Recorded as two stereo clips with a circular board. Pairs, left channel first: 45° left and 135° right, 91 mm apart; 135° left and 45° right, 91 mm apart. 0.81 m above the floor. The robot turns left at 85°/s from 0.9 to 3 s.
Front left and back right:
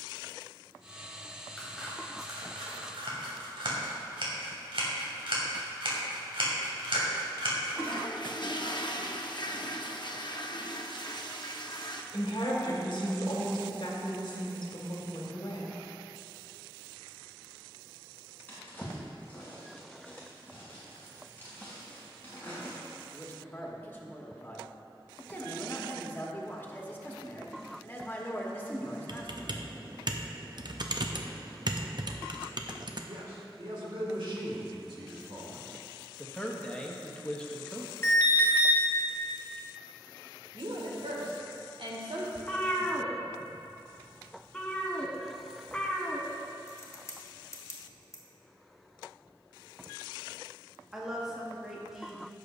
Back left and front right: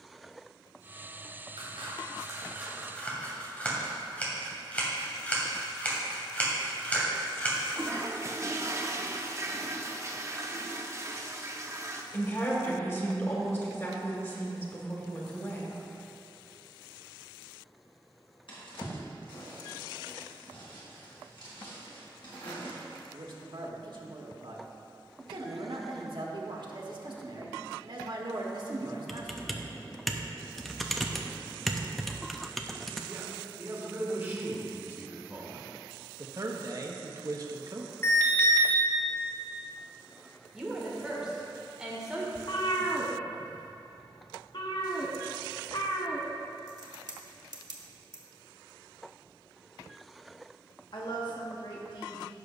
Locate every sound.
1.6 s scissors: 30° right, 2 m; by 8.0 s 150° right, 2 m
7.8 s a toilet flushing: 10° left, 0.7 m
12.1 s a woman speaking: 75° left, 2 m
18.5 s a drawer: 115° left, 3.5 m
23.1 s a man speaking: 25° right, 1.4 m
29.1 s typing on a keyboard: 135° right, 0.7 m
33.1 s a man speaking: 115° right, 2 m
36.2 s a man speaking: 25° right, 1.0 m
38.0 s an alarm: 90° left, 1.4 m
40.5 s a woman speaking: 125° right, 2.5 m
42.4 s a cat meowing: 120° left, 1.1 m
46.7 s a crack: 10° right, 1.4 m
50.9 s a woman speaking: 140° left, 1.2 m